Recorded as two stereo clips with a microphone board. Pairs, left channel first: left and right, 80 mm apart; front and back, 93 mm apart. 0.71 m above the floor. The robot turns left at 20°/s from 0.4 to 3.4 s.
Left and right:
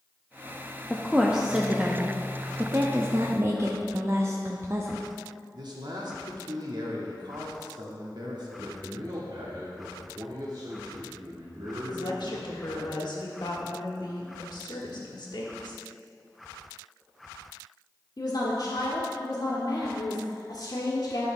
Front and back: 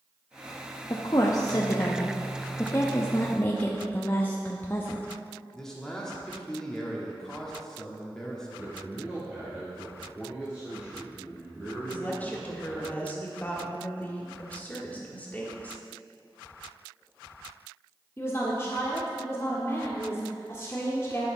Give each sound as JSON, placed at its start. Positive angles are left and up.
{"t": 0.9, "sound": "a woman speaking", "azimuth_deg": -5, "distance_m": 0.5}
{"t": 5.5, "sound": "a man speaking", "azimuth_deg": -85, "distance_m": 1.4}
{"t": 8.6, "sound": "a man speaking", "azimuth_deg": -105, "distance_m": 1.3}
{"t": 11.9, "sound": "a woman speaking", "azimuth_deg": 70, "distance_m": 1.4}
{"t": 18.2, "sound": "a woman speaking", "azimuth_deg": 65, "distance_m": 1.3}